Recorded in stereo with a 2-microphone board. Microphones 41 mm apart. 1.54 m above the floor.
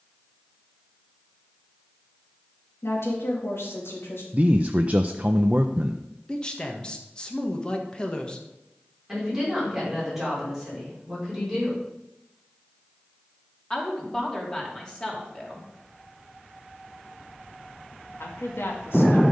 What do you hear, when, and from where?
2.8 s a woman speaking: 75° left (ahead or behind), 3 m
4.3 s a man speaking: 30° right (ahead or behind), 0.5 m
6.3 s a man speaking: 20° left (ahead or behind), 1.5 m
9.1 s a woman speaking: 10° right (ahead or behind), 5 m
13.7 s a woman speaking: 20° left (ahead or behind), 2.5 m
18.2 s a woman speaking: 70° left (ahead or behind), 2.0 m